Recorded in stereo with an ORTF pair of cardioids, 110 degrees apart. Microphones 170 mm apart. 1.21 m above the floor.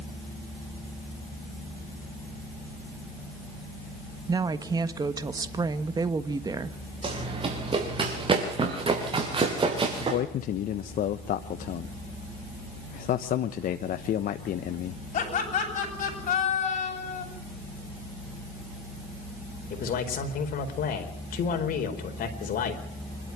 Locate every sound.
4.3 s a woman speaking: 25° right, 1.3 m
7.0 s running footsteps: 30° right, 6 m
10.0 s a man speaking: 55° left, 1.0 m
15.1 s laughter: 45° left, 9 m
19.7 s a man speaking: 55° left, 4.5 m